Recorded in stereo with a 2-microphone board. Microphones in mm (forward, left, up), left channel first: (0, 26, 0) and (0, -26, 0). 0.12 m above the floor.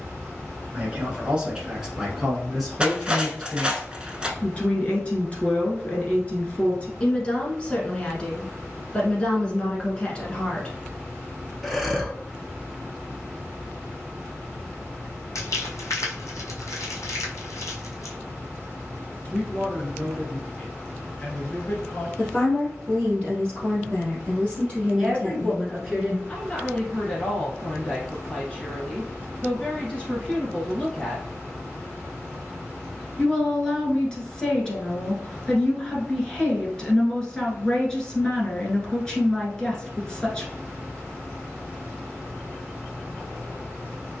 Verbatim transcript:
I account for all such facts by calling this whole time between eighteen twelve and eighteen forty. In Madame, certainly I do. But Madame is not a coquette at heart. Sweetwater is going to be and if you're a bit hot. The farmer leaned on his corn planter and listened to him intently. Every woman appeared in. I'm not really hurt at all, Thorndyke replied cheerily, though very disreputable to look at. You will allow me to say, General, that you have behaved in a most outrageous manner in approaching my guest with such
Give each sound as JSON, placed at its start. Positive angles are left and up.
{"t": 0.7, "sound": "a man speaking", "side_deg": -20, "distance_m": 1.6}
{"t": 2.8, "sound": "cutlery clinking", "side_deg": -20, "distance_m": 0.6}
{"t": 4.4, "sound": "a woman speaking", "side_deg": 25, "distance_m": 1.4}
{"t": 7.0, "sound": "a woman speaking", "side_deg": 20, "distance_m": 1.2}
{"t": 11.6, "sound": "breathing", "side_deg": 5, "distance_m": 0.8}
{"t": 15.3, "sound": "crumpling", "side_deg": 75, "distance_m": 1.2}
{"t": 19.2, "sound": "a man speaking", "side_deg": 30, "distance_m": 1.3}
{"t": 22.2, "sound": "a woman speaking", "side_deg": 20, "distance_m": 2.0}
{"t": 25.0, "sound": "a woman speaking", "side_deg": 5, "distance_m": 1.7}
{"t": 26.3, "sound": "a woman speaking", "side_deg": 25, "distance_m": 1.5}
{"t": 33.2, "sound": "a woman speaking", "side_deg": 15, "distance_m": 1.3}